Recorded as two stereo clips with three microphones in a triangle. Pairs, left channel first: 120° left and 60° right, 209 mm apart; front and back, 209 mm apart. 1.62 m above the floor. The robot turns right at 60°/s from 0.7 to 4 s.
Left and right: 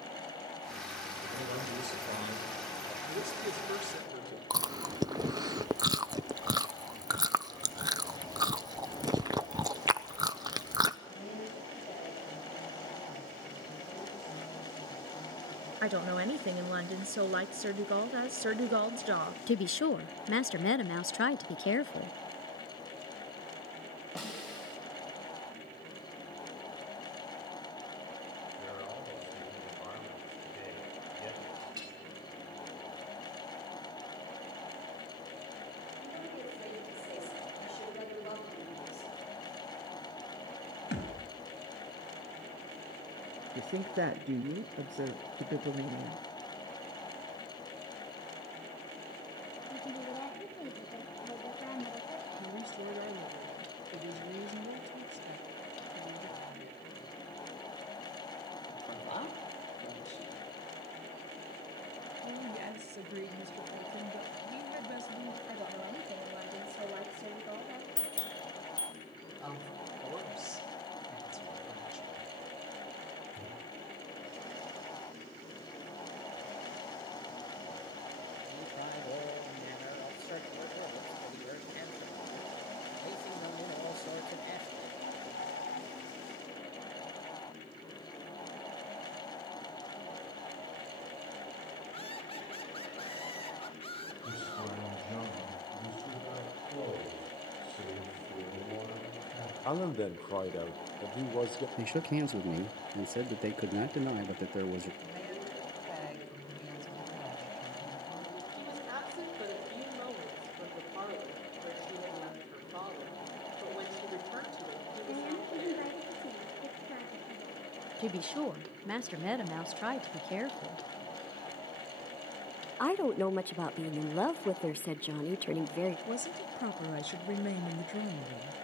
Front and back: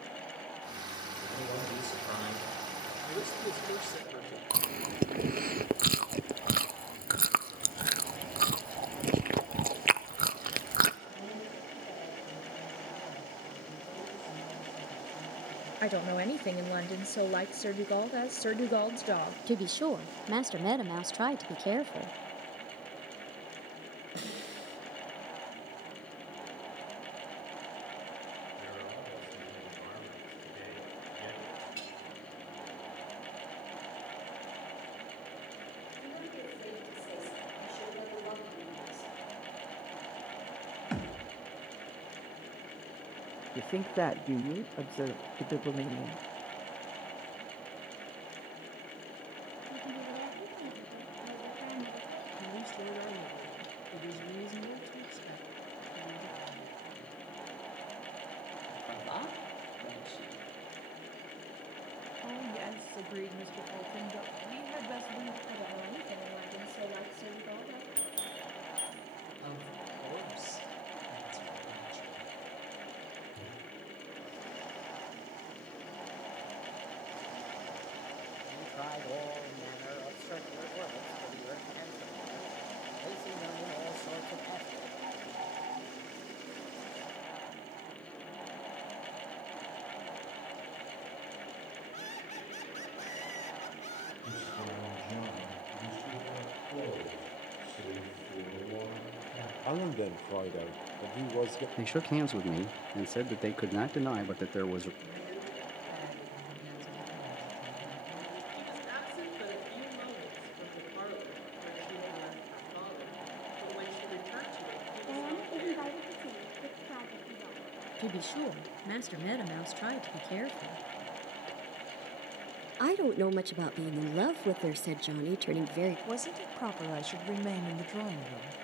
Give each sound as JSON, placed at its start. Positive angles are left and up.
{"t": 1.2, "sound": "a man speaking", "azimuth_deg": -65, "distance_m": 6.5}
{"t": 3.0, "sound": "a man speaking", "azimuth_deg": -80, "distance_m": 5.0}
{"t": 4.5, "sound": "chewing", "azimuth_deg": -130, "distance_m": 0.8}
{"t": 11.1, "sound": "a woman speaking", "azimuth_deg": 65, "distance_m": 8.0}
{"t": 15.8, "sound": "a woman speaking", "azimuth_deg": -45, "distance_m": 0.9}
{"t": 19.5, "sound": "a woman speaking", "azimuth_deg": 110, "distance_m": 0.5}
{"t": 24.1, "sound": "a snare drum", "azimuth_deg": -150, "distance_m": 9.0}
{"t": 28.6, "sound": "a man speaking", "azimuth_deg": -165, "distance_m": 7.5}
{"t": 31.6, "sound": "a clink", "azimuth_deg": 10, "distance_m": 8.5}
{"t": 36.0, "sound": "a woman speaking", "azimuth_deg": 60, "distance_m": 9.5}
{"t": 40.9, "sound": "a thud", "azimuth_deg": 90, "distance_m": 5.5}
{"t": 43.5, "sound": "a woman speaking", "azimuth_deg": -85, "distance_m": 0.8}
{"t": 49.7, "sound": "a woman speaking", "azimuth_deg": -165, "distance_m": 2.5}
{"t": 52.4, "sound": "a woman speaking", "azimuth_deg": -25, "distance_m": 2.5}
{"t": 58.7, "sound": "a man speaking", "azimuth_deg": 65, "distance_m": 4.0}
{"t": 62.2, "sound": "a woman speaking", "azimuth_deg": -95, "distance_m": 2.5}
{"t": 65.5, "sound": "a woman speaking", "azimuth_deg": -135, "distance_m": 3.5}
{"t": 68.0, "sound": "a bell", "azimuth_deg": 70, "distance_m": 3.0}
{"t": 69.4, "sound": "a woman speaking", "azimuth_deg": -145, "distance_m": 5.0}
{"t": 73.3, "sound": "a thud", "azimuth_deg": 20, "distance_m": 8.5}
{"t": 78.5, "sound": "a man speaking", "azimuth_deg": 75, "distance_m": 1.8}
{"t": 85.0, "sound": "a bird", "azimuth_deg": 135, "distance_m": 1.3}
{"t": 91.9, "sound": "laughter", "azimuth_deg": 55, "distance_m": 2.0}
{"t": 94.2, "sound": "a man speaking", "azimuth_deg": 55, "distance_m": 8.0}
{"t": 99.7, "sound": "a man speaking", "azimuth_deg": 50, "distance_m": 1.4}
{"t": 101.8, "sound": "a man speaking", "azimuth_deg": -85, "distance_m": 0.8}
{"t": 105.0, "sound": "a woman speaking", "azimuth_deg": -150, "distance_m": 10.0}
{"t": 108.5, "sound": "a woman speaking", "azimuth_deg": 10, "distance_m": 5.5}
{"t": 115.1, "sound": "a woman speaking", "azimuth_deg": 80, "distance_m": 3.0}
{"t": 118.0, "sound": "a woman speaking", "azimuth_deg": 25, "distance_m": 1.2}
{"t": 122.8, "sound": "a woman speaking", "azimuth_deg": -160, "distance_m": 0.5}
{"t": 126.1, "sound": "a woman speaking", "azimuth_deg": 90, "distance_m": 1.3}